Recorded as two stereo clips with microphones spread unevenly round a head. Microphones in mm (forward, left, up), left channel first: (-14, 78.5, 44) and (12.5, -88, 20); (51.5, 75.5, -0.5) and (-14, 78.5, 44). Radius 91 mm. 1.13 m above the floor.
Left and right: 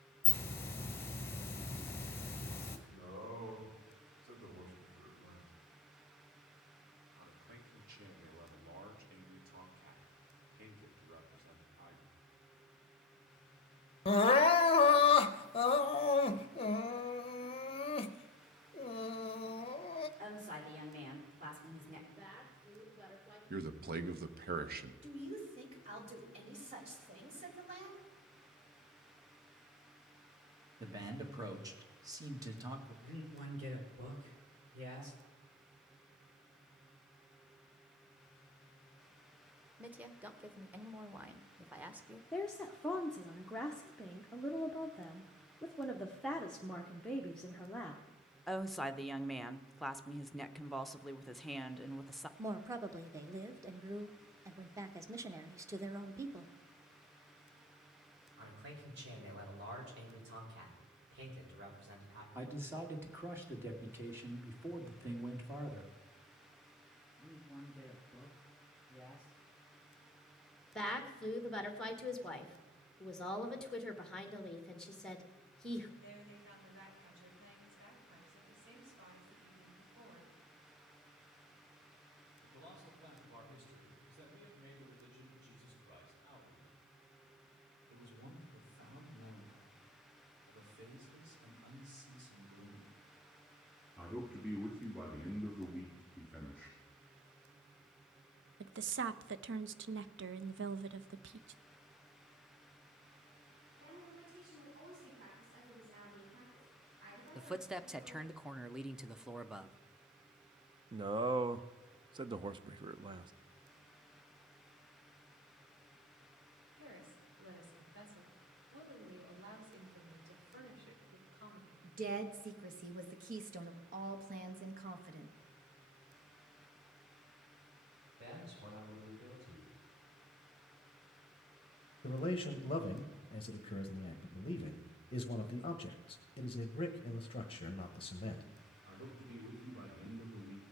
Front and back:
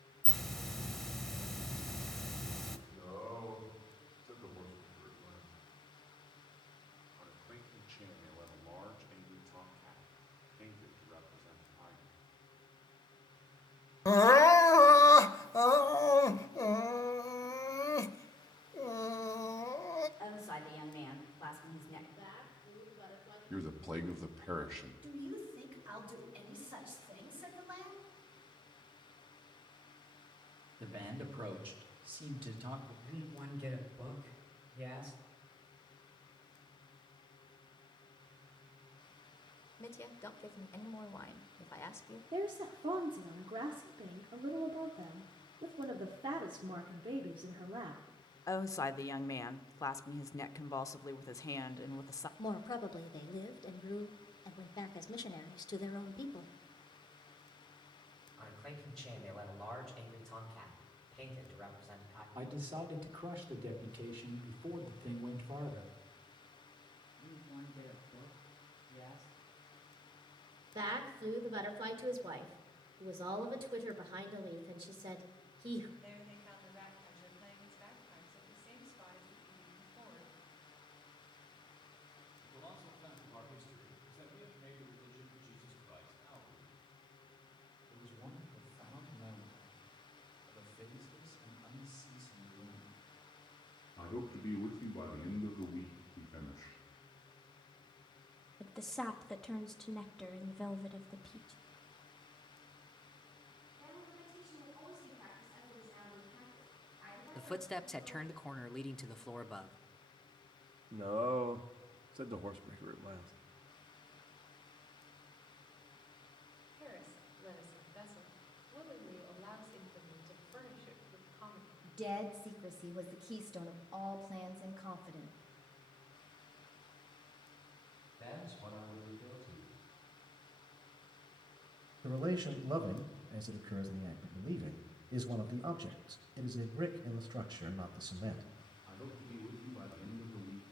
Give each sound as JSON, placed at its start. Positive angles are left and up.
{"t": 0.2, "sound": "a hiss", "azimuth_deg": 155, "distance_m": 1.1}
{"t": 2.9, "sound": "a man speaking", "azimuth_deg": -80, "distance_m": 6.5}
{"t": 7.2, "sound": "a man speaking", "azimuth_deg": -110, "distance_m": 2.5}
{"t": 14.1, "sound": "crying", "azimuth_deg": 40, "distance_m": 0.6}
{"t": 20.2, "sound": "a woman speaking", "azimuth_deg": -40, "distance_m": 4.0}
{"t": 22.2, "sound": "a woman speaking", "azimuth_deg": -5, "distance_m": 5.0}
{"t": 23.5, "sound": "a man speaking", "azimuth_deg": -105, "distance_m": 0.9}
{"t": 25.0, "sound": "a woman speaking", "azimuth_deg": -130, "distance_m": 4.0}
{"t": 30.8, "sound": "a man speaking", "azimuth_deg": -145, "distance_m": 1.7}
{"t": 33.0, "sound": "a man speaking", "azimuth_deg": -120, "distance_m": 5.0}
{"t": 39.8, "sound": "a woman speaking", "azimuth_deg": -5, "distance_m": 1.1}
{"t": 42.3, "sound": "a woman speaking", "azimuth_deg": -170, "distance_m": 0.9}
{"t": 48.5, "sound": "a woman speaking", "azimuth_deg": 10, "distance_m": 0.6}
{"t": 52.4, "sound": "a woman speaking", "azimuth_deg": -10, "distance_m": 0.8}
{"t": 58.4, "sound": "a man speaking", "azimuth_deg": -90, "distance_m": 5.0}
{"t": 62.4, "sound": "a man speaking", "azimuth_deg": -160, "distance_m": 2.0}
{"t": 67.2, "sound": "a man speaking", "azimuth_deg": 5, "distance_m": 2.5}
{"t": 70.8, "sound": "a woman speaking", "azimuth_deg": -175, "distance_m": 1.7}
{"t": 76.0, "sound": "a woman speaking", "azimuth_deg": -95, "distance_m": 6.0}
{"t": 82.4, "sound": "a man speaking", "azimuth_deg": -65, "distance_m": 4.5}
{"t": 87.9, "sound": "a man speaking", "azimuth_deg": -95, "distance_m": 4.5}
{"t": 94.0, "sound": "a man speaking", "azimuth_deg": 5, "distance_m": 2.5}
{"t": 98.6, "sound": "a woman speaking", "azimuth_deg": -90, "distance_m": 0.6}
{"t": 103.8, "sound": "a woman speaking", "azimuth_deg": -115, "distance_m": 7.0}
{"t": 107.3, "sound": "a man speaking", "azimuth_deg": -5, "distance_m": 0.6}
{"t": 110.9, "sound": "a man speaking", "azimuth_deg": -140, "distance_m": 0.6}
{"t": 116.8, "sound": "a woman speaking", "azimuth_deg": -100, "distance_m": 4.5}
{"t": 121.8, "sound": "a woman speaking", "azimuth_deg": -120, "distance_m": 1.3}
{"t": 128.2, "sound": "a man speaking", "azimuth_deg": -55, "distance_m": 5.0}
{"t": 132.0, "sound": "a man speaking", "azimuth_deg": 160, "distance_m": 1.1}
{"t": 138.8, "sound": "a man speaking", "azimuth_deg": -95, "distance_m": 3.0}